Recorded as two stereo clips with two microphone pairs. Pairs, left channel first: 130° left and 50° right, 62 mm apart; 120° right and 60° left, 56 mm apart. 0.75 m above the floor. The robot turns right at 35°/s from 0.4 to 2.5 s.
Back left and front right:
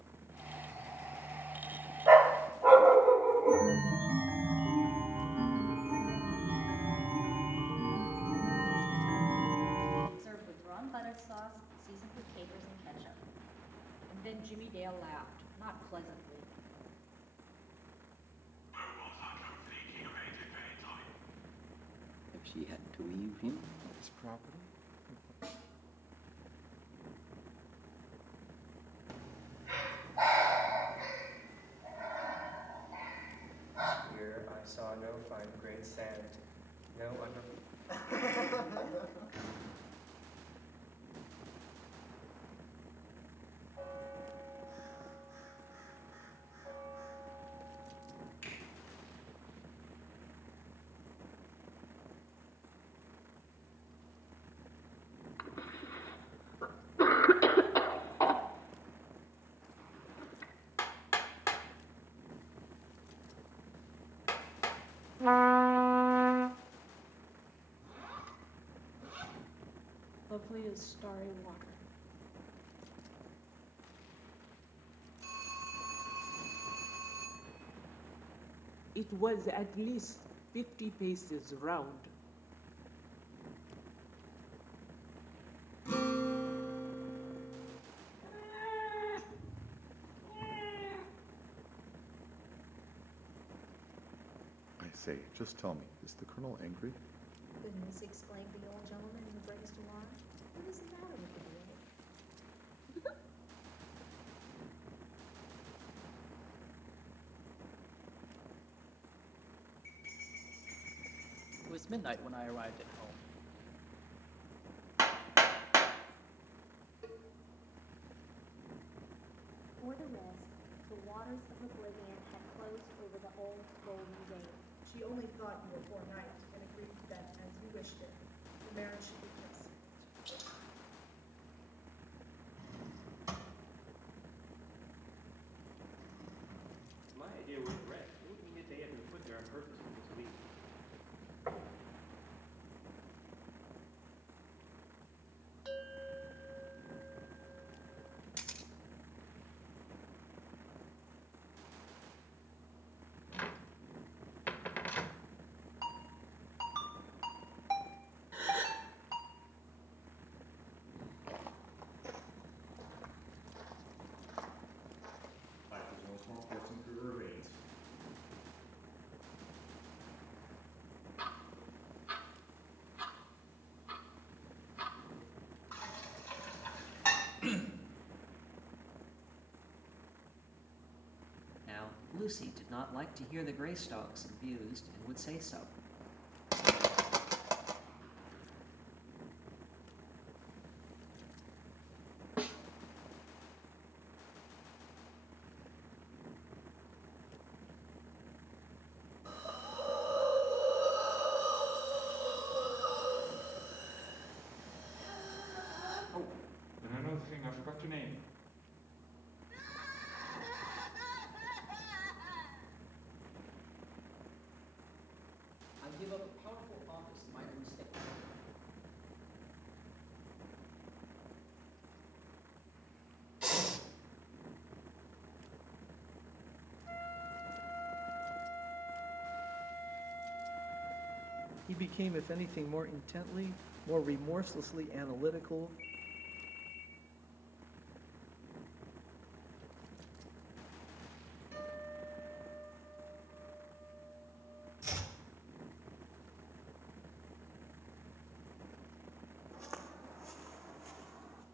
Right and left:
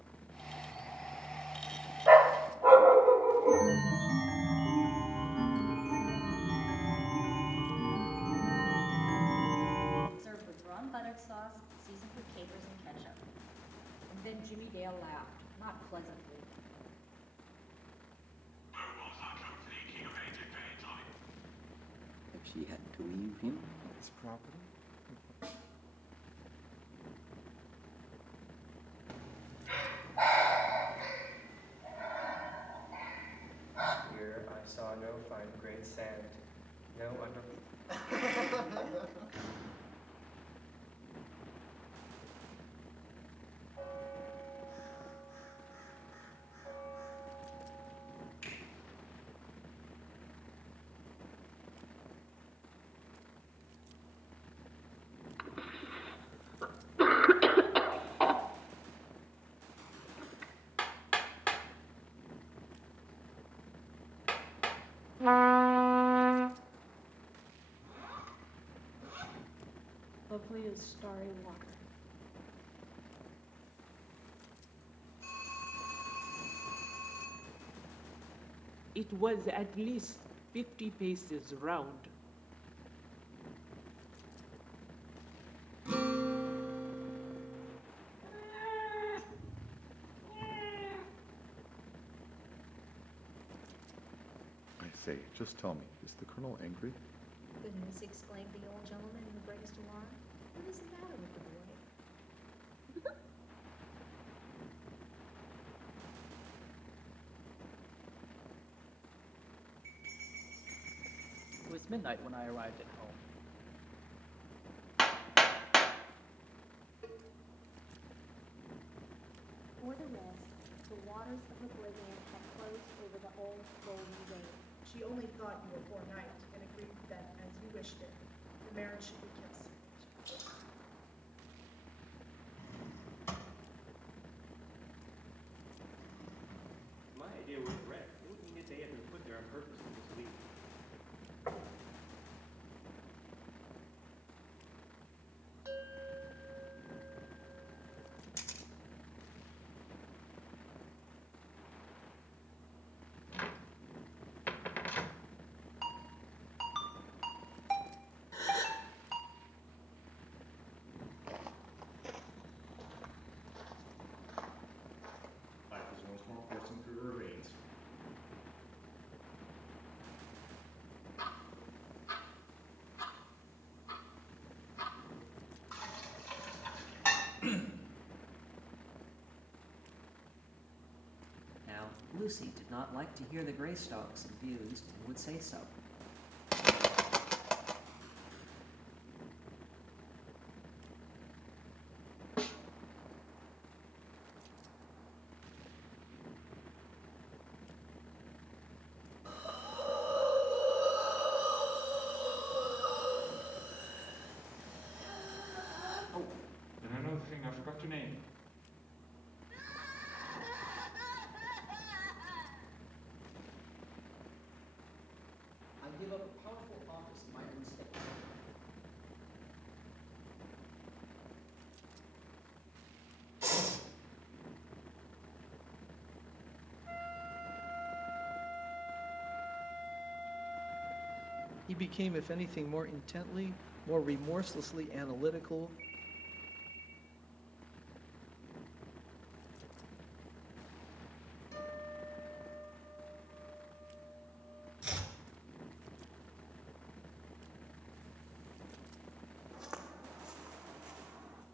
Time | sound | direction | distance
2.1 | a dog barking | 10° right | 1.1 m
3.5 | a chime | 35° right | 0.7 m
10.2 | a woman speaking | 40° right | 4 m
14.1 | a woman speaking | 105° right | 1.8 m
18.7 | whispering | straight behind | 6.5 m
22.3 | a man speaking | 10° left | 0.9 m
24.0 | a man speaking | 110° right | 0.9 m
25.4 | a snare drum | 5° right | 4.5 m
29.1 | breathing | 60° right | 5 m
34.0 | a man speaking | 70° right | 3.5 m
37.5 | laughter | 140° left | 0.6 m
39.3 | an explosion | 20° right | 5 m
43.8 | a bell | 85° right | 5.5 m
48.4 | a finger snap | 165° right | 9.5 m
55.4 | a cough | 155° left | 1.7 m
60.8 | hammering | 170° left | 1.3 m
65.2 | a trumpet | 5° right | 0.6 m
67.8 | a zipper | 5° left | 4.5 m
70.3 | a woman speaking | straight behind | 1.2 m
75.2 | a phone ringing | 75° right | 9 m
79.0 | a woman speaking | 130° left | 0.7 m
85.8 | a guitar | 105° left | 1.2 m
88.1 | a cat meowing | 170° right | 1.7 m
94.8 | a man speaking | 80° right | 0.6 m
97.6 | a woman speaking | 170° left | 1.6 m
102.9 | a giggle | 95° left | 0.6 m
109.8 | cutlery clinking | 80° right | 6.5 m
111.7 | a man speaking | 30° left | 0.7 m
115.0 | hammering | 40° right | 1.0 m
117.0 | a cowbell | 70° right | 3 m
119.8 | a woman speaking | 170° left | 1.2 m
124.8 | a woman speaking | 170° left | 3 m
130.2 | dripping | 135° right | 5.5 m
132.6 | a drawer | 80° right | 2.5 m
137.1 | a man speaking | 30° right | 2 m
141.5 | knocking | 85° right | 1.9 m
145.7 | a bell | 30° left | 0.9 m
148.4 | a camera shutter | 160° right | 1.1 m
153.3 | a cupboard door | 170° right | 0.7 m
155.8 | a ringtone | 35° right | 2.5 m
158.3 | a gasp | 105° right | 1.4 m
161.0 | footsteps | 15° left | 0.9 m
165.7 | a man speaking | 175° left | 5 m
171.2 | ticking | 110° right | 1.9 m
175.7 | dishes clattering | 170° right | 3 m
177.4 | throat clearing | 135° right | 1.4 m
181.7 | a man speaking | 50° left | 1.1 m
186.5 | a bird | 50° right | 1.0 m
192.4 | a snare drum | 80° right | 1.0 m
199.2 | a hiss | 10° right | 8.5 m
206.1 | a man speaking | 55° right | 6 m
209.5 | crying | straight ahead | 1.5 m
215.8 | a man speaking | 110° right | 3.5 m
217.9 | an explosion | 50° right | 3.5 m
223.4 | breathing | 20° left | 1.8 m
226.9 | a flute | 140° left | 0.9 m
231.7 | a man speaking | 40° right | 0.6 m
235.8 | a ringtone | 150° right | 5 m
241.5 | a guitar | 100° right | 4.5 m
244.8 | chopping | 15° right | 2.5 m
249.5 | footsteps | 20° right | 1.5 m